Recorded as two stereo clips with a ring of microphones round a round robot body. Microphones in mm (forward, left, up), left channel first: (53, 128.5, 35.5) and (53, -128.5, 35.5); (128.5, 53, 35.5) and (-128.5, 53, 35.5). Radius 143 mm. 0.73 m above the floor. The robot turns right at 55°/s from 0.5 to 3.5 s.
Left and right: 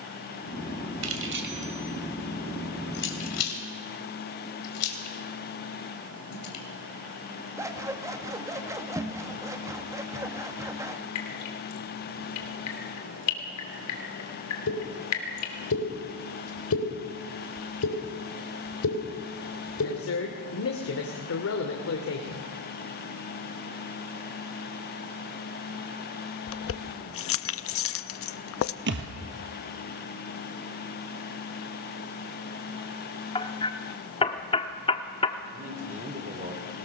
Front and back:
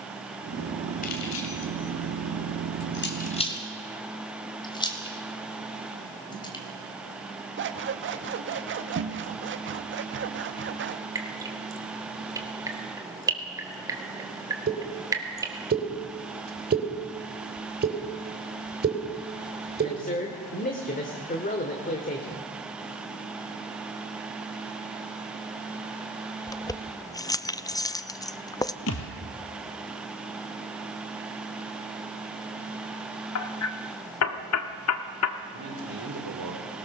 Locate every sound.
1.0 s keys jangling: 65° right, 3 m; by 6.7 s 75° left, 3 m
7.6 s scissors: 165° right, 1.2 m
11.2 s dripping: 105° left, 3 m
14.7 s a pop: 130° left, 3.5 m
19.8 s a man speaking: 60° left, 2 m
26.5 s keys jangling: 75° left, 0.6 m
28.9 s a thud: 45° right, 1.9 m
33.4 s hammering: 20° left, 1.4 m
35.5 s a man speaking: 155° right, 3 m